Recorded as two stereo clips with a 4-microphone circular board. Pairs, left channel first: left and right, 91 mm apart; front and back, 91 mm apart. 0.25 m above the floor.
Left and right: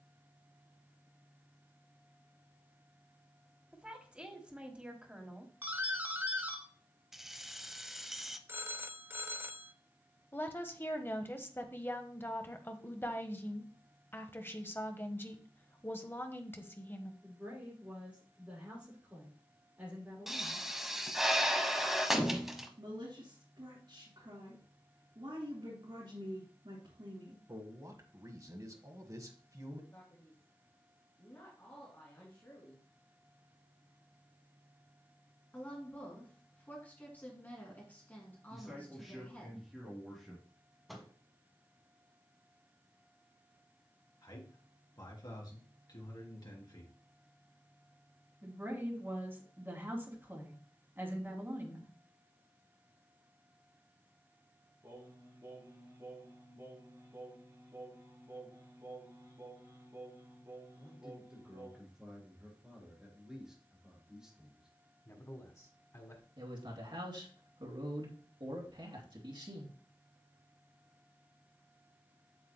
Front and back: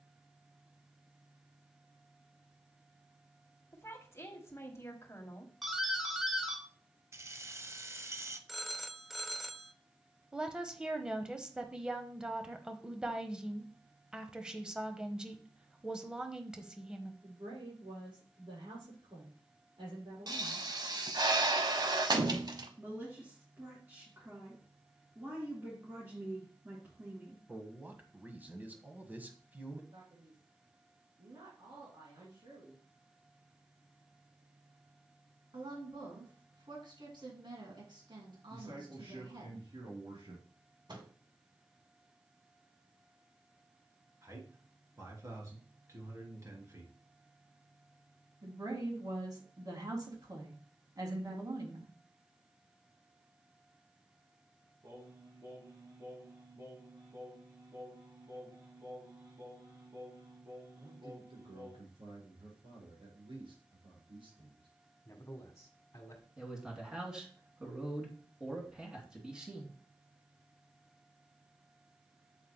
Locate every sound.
3.7 s a woman speaking: 20° right, 1.3 m
5.6 s a doorbell: 90° right, 1.5 m
7.1 s keys jangling: 175° right, 0.7 m
8.5 s a phone ringing: 90° right, 0.5 m
10.3 s a woman speaking: 110° left, 1.0 m
17.2 s a woman speaking: 165° right, 6.5 m
20.3 s a pop: 175° right, 1.0 m
22.8 s a woman speaking: 120° right, 3 m
27.5 s a man speaking: 120° right, 1.5 m
29.9 s a man speaking: 155° left, 3 m
35.5 s a woman speaking: 160° left, 2.5 m
38.5 s a man speaking: straight behind, 3.5 m
40.9 s a microwave: straight behind, 2 m
44.2 s a man speaking: 130° left, 3 m
48.4 s a woman speaking: 150° right, 2.5 m
54.8 s singing: 140° right, 2 m
60.8 s a man speaking: 175° right, 4 m
65.0 s a man speaking: 45° left, 1.5 m
66.4 s a man speaking: 100° right, 2.5 m